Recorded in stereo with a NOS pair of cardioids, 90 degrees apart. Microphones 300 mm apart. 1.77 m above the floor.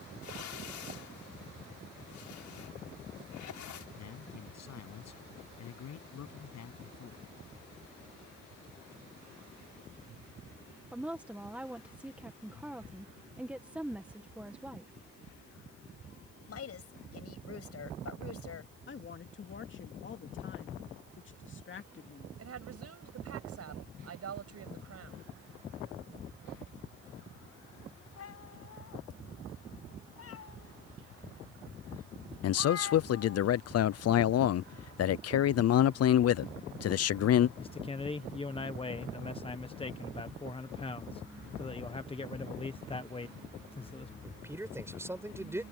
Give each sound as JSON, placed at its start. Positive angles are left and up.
{"t": 0.2, "sound": "a whoosh", "azimuth_deg": 70}
{"t": 4.0, "sound": "a man speaking", "azimuth_deg": 60}
{"t": 10.9, "sound": "a woman speaking", "azimuth_deg": -5}
{"t": 16.5, "sound": "a woman speaking", "azimuth_deg": 50}
{"t": 18.9, "sound": "a woman speaking", "azimuth_deg": 40}
{"t": 22.4, "sound": "a woman speaking", "azimuth_deg": -55}
{"t": 28.2, "sound": "a cat meowing", "azimuth_deg": 50}
{"t": 32.4, "sound": "a man speaking", "azimuth_deg": 55}
{"t": 37.6, "sound": "a man speaking", "azimuth_deg": 20}
{"t": 44.2, "sound": "a man speaking", "azimuth_deg": -10}